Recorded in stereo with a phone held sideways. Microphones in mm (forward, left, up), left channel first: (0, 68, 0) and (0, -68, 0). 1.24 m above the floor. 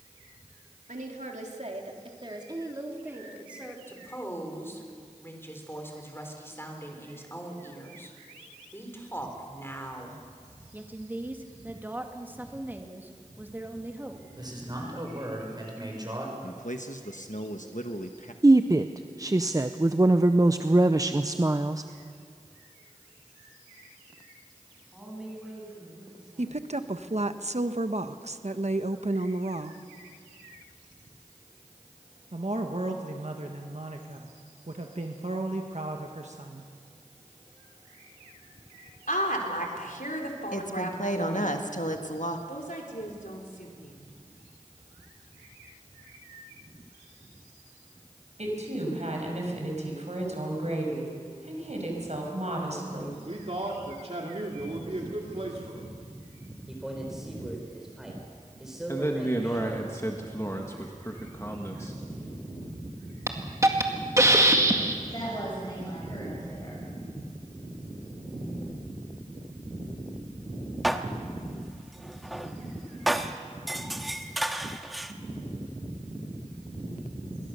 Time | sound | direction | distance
0.9 | a woman speaking | 70° right (ahead or behind) | 3.5 m
3.9 | a woman speaking | 20° left (ahead or behind) | 4 m
10.7 | a woman speaking | 15° right (ahead or behind) | 2 m
14.4 | a man speaking | 30° right (ahead or behind) | 6 m
16.4 | a man speaking | 70° left (ahead or behind) | 1.2 m
18.4 | a woman speaking | 25° right (ahead or behind) | 0.7 m
24.9 | a woman speaking | 5° right (ahead or behind) | 10 m
26.4 | a woman speaking | 55° right (ahead or behind) | 1.1 m
32.3 | a man speaking | 60° right (ahead or behind) | 1.5 m
39.1 | a woman speaking | 80° left | 3.5 m
40.5 | a woman speaking | 65° left (ahead or behind) | 1.5 m
42.5 | a woman speaking | 70° left (ahead or behind) | 4 m
48.4 | a woman speaking | 55° right (ahead or behind) | 6 m
53.2 | a man speaking | 50° right (ahead or behind) | 2.5 m
56.7 | a man speaking | 5° right (ahead or behind) | 3.5 m
58.9 | a man speaking | 20° left (ahead or behind) | 1.7 m
63.3 | a hiss | 20° right (ahead or behind) | 1.9 m
65.0 | a woman speaking | 30° left (ahead or behind) | 7 m
70.8 | dishes clattering | centre (ahead or behind) | 1.1 m